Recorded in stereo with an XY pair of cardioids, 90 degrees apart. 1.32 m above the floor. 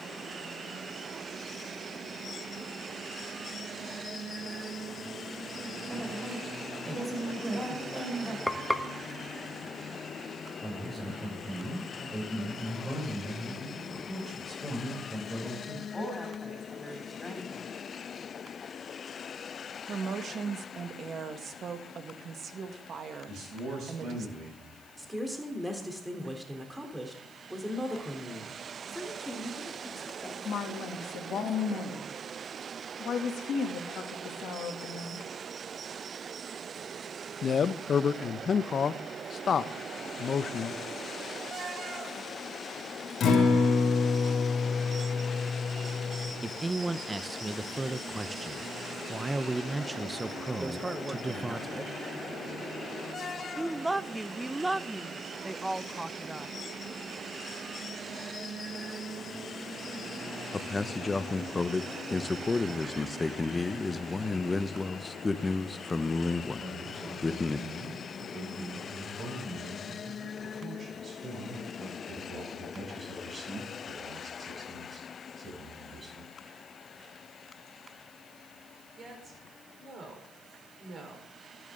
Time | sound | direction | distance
5.9 | a woman speaking | 20° right | 6.5 m
8.5 | frying | 5° left | 1.1 m
10.6 | a man speaking | 10° right | 6.5 m
15.9 | a woman speaking | 15° left | 8 m
19.9 | a woman speaking | 60° right | 1.5 m
23.3 | a man speaking | 65° right | 8 m
25.0 | a woman speaking | 15° right | 3.5 m
28.9 | a woman speaking | 5° left | 3.5 m
30.4 | a woman speaking | 70° left | 2.5 m
37.4 | a man speaking | 55° left | 0.7 m
43.2 | a guitar | 65° left | 2.5 m
46.4 | a man speaking | 20° right | 0.6 m
50.6 | a man speaking | 20° right | 1.2 m
53.6 | a woman speaking | 15° right | 0.5 m
60.5 | a man speaking | 25° left | 0.8 m
66.6 | a man speaking | 50° right | 4 m
72.1 | a man speaking | 35° right | 6.5 m
79.0 | a woman speaking | 50° right | 4 m